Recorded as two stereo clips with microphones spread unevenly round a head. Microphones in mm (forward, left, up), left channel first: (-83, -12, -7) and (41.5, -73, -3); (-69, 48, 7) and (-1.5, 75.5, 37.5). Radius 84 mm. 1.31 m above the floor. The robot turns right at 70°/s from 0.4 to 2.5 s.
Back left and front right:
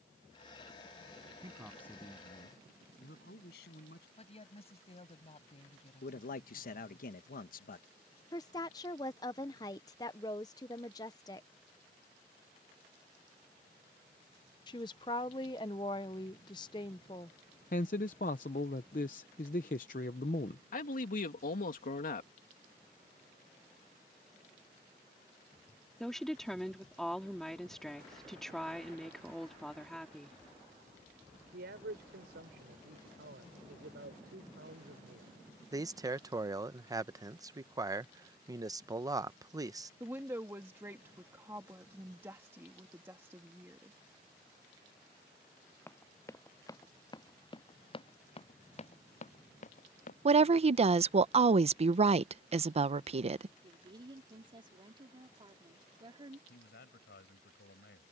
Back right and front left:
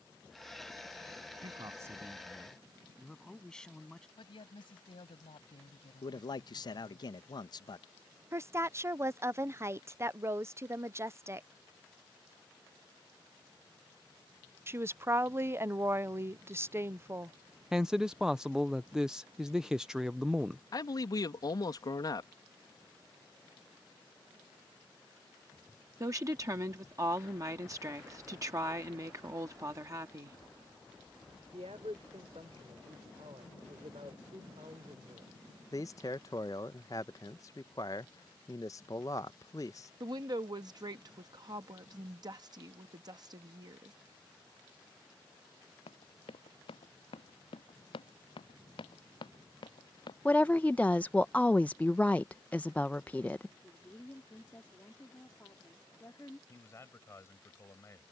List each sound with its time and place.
1.4 s a man speaking: 45° left; by 4.1 s 120° left
4.2 s a woman speaking: 160° right
6.0 s a man speaking: 175° left
8.3 s a woman speaking: 90° left
14.7 s a woman speaking: 90° left
17.7 s a man speaking: 115° left
20.7 s a man speaking: 175° left
26.0 s a woman speaking: 65° left
31.5 s a man speaking: 20° right
35.7 s a man speaking: 90° right
40.0 s a woman speaking: 50° left
45.9 s running footsteps: 130° right; by 50.1 s straight behind
50.2 s a woman speaking: 70° right
53.6 s a woman speaking: 80° right
56.5 s a man speaking: 145° left